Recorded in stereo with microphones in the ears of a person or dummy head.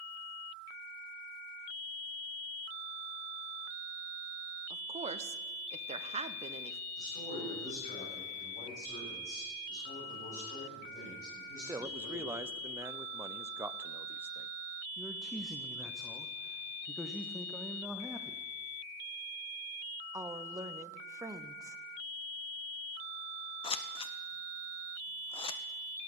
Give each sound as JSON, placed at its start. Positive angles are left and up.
{"t": 4.7, "sound": "a woman speaking", "side_deg": -35, "distance_m": 0.8}
{"t": 7.0, "sound": "a man speaking", "side_deg": 35, "distance_m": 6.5}
{"t": 11.7, "sound": "a man speaking", "side_deg": -15, "distance_m": 0.6}
{"t": 15.0, "sound": "a man speaking", "side_deg": -5, "distance_m": 0.7}
{"t": 20.1, "sound": "a woman speaking", "side_deg": -20, "distance_m": 0.7}
{"t": 23.6, "sound": "scissors", "side_deg": 25, "distance_m": 0.6}